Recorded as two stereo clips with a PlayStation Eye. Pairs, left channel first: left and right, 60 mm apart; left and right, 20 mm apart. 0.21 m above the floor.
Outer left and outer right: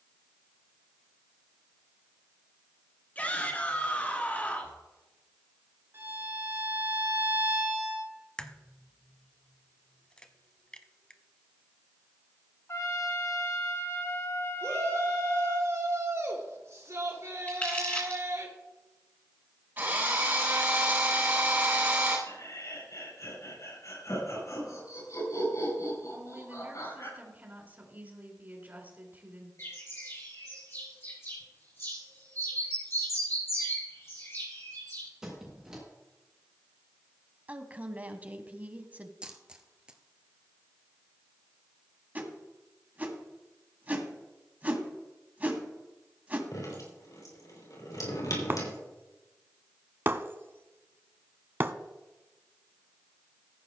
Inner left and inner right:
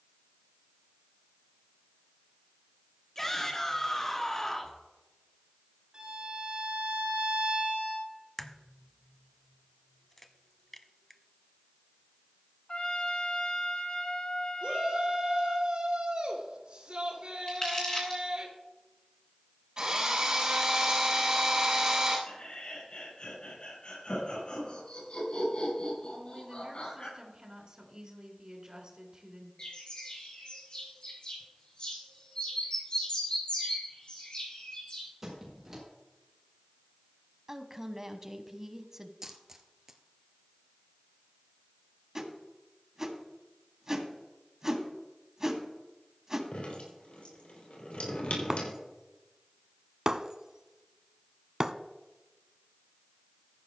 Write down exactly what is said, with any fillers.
Only the nervous system cannot so easily be adjusted to the Oh, calm down, J P. It's a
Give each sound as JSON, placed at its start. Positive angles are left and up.
{"t": 3.1, "sound": "a shout", "side_deg": 25, "distance_m": 3.0}
{"t": 5.9, "sound": "a violin", "side_deg": -40, "distance_m": 6.5}
{"t": 8.4, "sound": "a crack", "side_deg": 15, "distance_m": 0.7}
{"t": 12.7, "sound": "a trumpet", "side_deg": 50, "distance_m": 1.6}
{"t": 14.6, "sound": "a shout", "side_deg": -55, "distance_m": 3.5}
{"t": 17.5, "sound": "crumpling", "side_deg": 25, "distance_m": 5.5}
{"t": 19.8, "sound": "a drill", "side_deg": -30, "distance_m": 7.0}
{"t": 22.3, "sound": "laughter", "side_deg": 60, "distance_m": 7.5}
{"t": 26.1, "sound": "a woman speaking", "side_deg": -30, "distance_m": 3.0}
{"t": 29.6, "sound": "a bird", "side_deg": 50, "distance_m": 3.0}
{"t": 35.2, "sound": "a squeak", "side_deg": -10, "distance_m": 6.0}
{"t": 37.5, "sound": "a woman speaking", "side_deg": -25, "distance_m": 1.1}
{"t": 39.2, "sound": "a dropped coin", "side_deg": -15, "distance_m": 1.2}
{"t": 42.1, "sound": "a whoosh", "side_deg": -30, "distance_m": 1.7}
{"t": 46.5, "sound": "dripping", "side_deg": 75, "distance_m": 5.0}
{"t": 48.5, "sound": "breaking glass", "side_deg": -40, "distance_m": 0.7}